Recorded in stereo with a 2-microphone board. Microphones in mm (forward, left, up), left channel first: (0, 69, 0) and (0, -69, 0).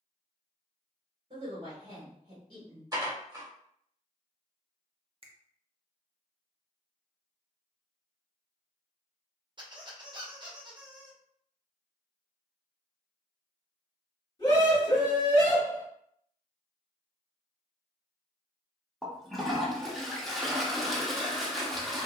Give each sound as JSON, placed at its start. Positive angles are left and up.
{"t": 1.3, "sound": "a woman speaking", "side_deg": -40, "distance_m": 1.4}
{"t": 2.9, "sound": "dishes clattering", "side_deg": -30, "distance_m": 1.4}
{"t": 5.2, "sound": "a finger snap", "side_deg": -45, "distance_m": 0.5}
{"t": 9.6, "sound": "a squeak", "side_deg": -35, "distance_m": 0.7}
{"t": 14.4, "sound": "a scream", "side_deg": 30, "distance_m": 1.7}
{"t": 19.0, "sound": "a toilet flushing", "side_deg": 0, "distance_m": 0.6}